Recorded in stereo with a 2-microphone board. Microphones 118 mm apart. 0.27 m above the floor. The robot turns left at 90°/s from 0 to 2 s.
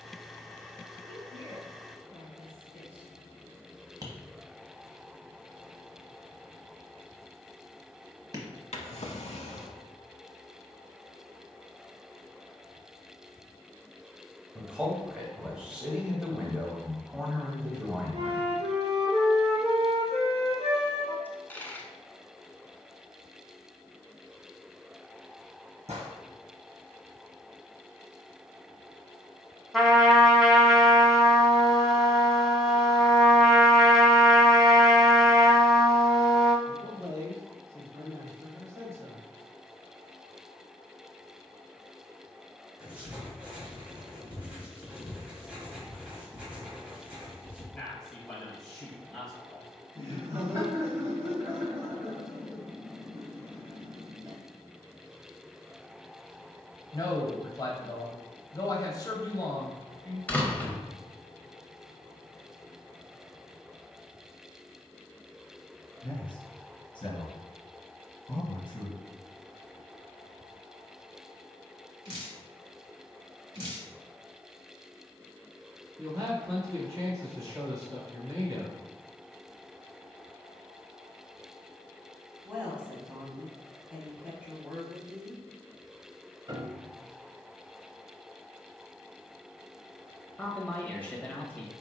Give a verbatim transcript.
Hulk was sitting at the window in the corner of the drawing room. Now, see if I don't shoot an asshole. No, replied the dog, though I have served you long. Yes, said Hulk. All but true. You'll have plenty of chances to show the stuff you're made of. Well, said Donkey, have you kept your word with me? Hop in my airship and I'll take you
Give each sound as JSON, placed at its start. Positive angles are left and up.
{"t": 1.1, "sound": "a woman speaking", "side_deg": -60, "distance_m": 2.0}
{"t": 4.0, "sound": "tapping", "side_deg": -30, "distance_m": 0.9}
{"t": 8.7, "sound": "a drawer", "side_deg": 75, "distance_m": 0.6}
{"t": 14.6, "sound": "a man speaking", "side_deg": -5, "distance_m": 1.3}
{"t": 18.1, "sound": "a flute", "side_deg": -55, "distance_m": 1.9}
{"t": 21.2, "sound": "a dropped coin", "side_deg": 15, "distance_m": 0.7}
{"t": 25.9, "sound": "a gunshot", "side_deg": -75, "distance_m": 2.0}
{"t": 29.7, "sound": "a trumpet", "side_deg": 0, "distance_m": 0.8}
{"t": 36.7, "sound": "a man speaking", "side_deg": -25, "distance_m": 1.1}
{"t": 42.8, "sound": "writing", "side_deg": -10, "distance_m": 1.3}
{"t": 47.7, "sound": "a man speaking", "side_deg": 5, "distance_m": 1.6}
{"t": 50.0, "sound": "laughter", "side_deg": -25, "distance_m": 1.4}
{"t": 56.9, "sound": "a man speaking", "side_deg": 35, "distance_m": 1.0}
{"t": 60.3, "sound": "a door slam", "side_deg": 15, "distance_m": 0.8}
{"t": 66.0, "sound": "a man speaking", "side_deg": 45, "distance_m": 2.0}
{"t": 72.0, "sound": "dripping", "side_deg": -40, "distance_m": 2.0}
{"t": 76.0, "sound": "a man speaking", "side_deg": -35, "distance_m": 1.9}
{"t": 82.5, "sound": "a woman speaking", "side_deg": -10, "distance_m": 1.4}
{"t": 86.5, "sound": "a piano", "side_deg": -35, "distance_m": 0.7}
{"t": 90.4, "sound": "a man speaking", "side_deg": 10, "distance_m": 0.9}